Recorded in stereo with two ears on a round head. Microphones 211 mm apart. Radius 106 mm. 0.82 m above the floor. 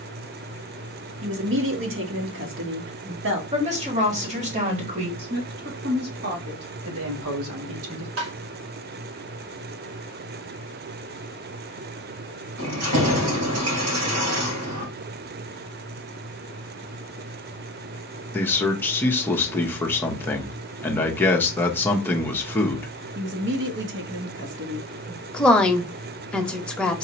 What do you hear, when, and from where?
1.2 s a woman speaking: 55° right (ahead or behind), 1.3 m
3.5 s a woman speaking: 30° right (ahead or behind), 2.0 m
5.2 s a woman speaking: 45° right (ahead or behind), 1.8 m
6.8 s a man speaking: 65° right (ahead or behind), 1.6 m
8.2 s tapping: 70° right (ahead or behind), 3 m
12.6 s keys jangling: 70° right (ahead or behind), 2 m
18.3 s a man speaking: 10° left (ahead or behind), 0.8 m
23.1 s a woman speaking: 50° right (ahead or behind), 0.8 m
25.3 s a woman speaking: 5° left (ahead or behind), 0.8 m